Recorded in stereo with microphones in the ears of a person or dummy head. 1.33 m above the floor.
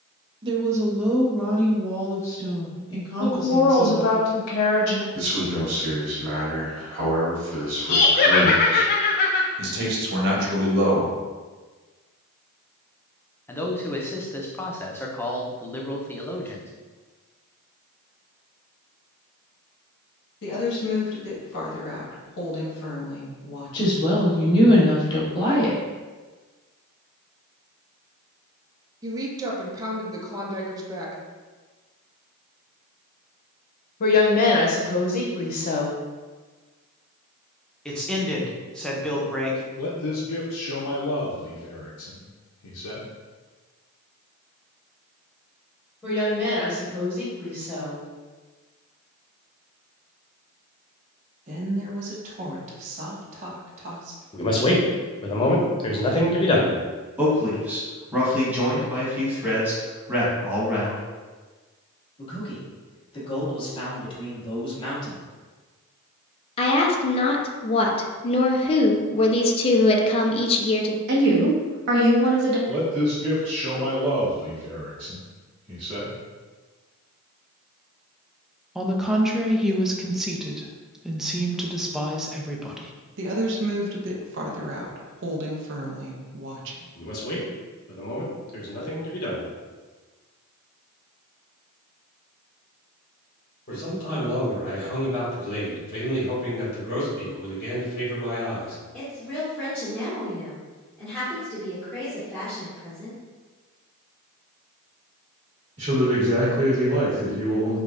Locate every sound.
0.4 s a woman speaking: 35° right (ahead or behind), 0.6 m; by 4.2 s 25° left (ahead or behind), 2 m
3.2 s a woman speaking: 70° left (ahead or behind), 0.8 m
5.1 s a man speaking: 75° right (ahead or behind), 1.7 m
7.9 s laughter: 45° left (ahead or behind), 0.6 m
9.6 s a man speaking: 65° right (ahead or behind), 1.2 m
13.5 s a man speaking: 10° left (ahead or behind), 0.5 m
20.4 s a woman speaking: 60° left (ahead or behind), 1.5 m
23.8 s a woman speaking: 20° left (ahead or behind), 1.5 m
29.0 s a woman speaking: 25° right (ahead or behind), 0.7 m
34.0 s a woman speaking: 45° left (ahead or behind), 0.6 m
37.9 s a man speaking: centre (ahead or behind), 0.7 m
39.8 s a man speaking: 80° left, 0.6 m
46.0 s a woman speaking: centre (ahead or behind), 1.6 m
51.5 s a woman speaking: 45° right (ahead or behind), 1.2 m
54.3 s a man speaking: 25° left (ahead or behind), 0.7 m
57.2 s a man speaking: 15° right (ahead or behind), 1.4 m
62.2 s a man speaking: 25° left (ahead or behind), 1.5 m
66.6 s a woman speaking: 30° left (ahead or behind), 0.5 m
71.1 s a woman speaking: 65° right (ahead or behind), 0.9 m
72.7 s a man speaking: 30° right (ahead or behind), 1.7 m
78.8 s a woman speaking: 5° right (ahead or behind), 0.5 m
83.2 s a woman speaking: 70° right (ahead or behind), 0.6 m
87.0 s a man speaking: 50° left (ahead or behind), 1.4 m
93.7 s a man speaking: 50° left (ahead or behind), 1.9 m
98.9 s a woman speaking: 5° left (ahead or behind), 1.3 m
105.8 s a man speaking: 40° right (ahead or behind), 1.6 m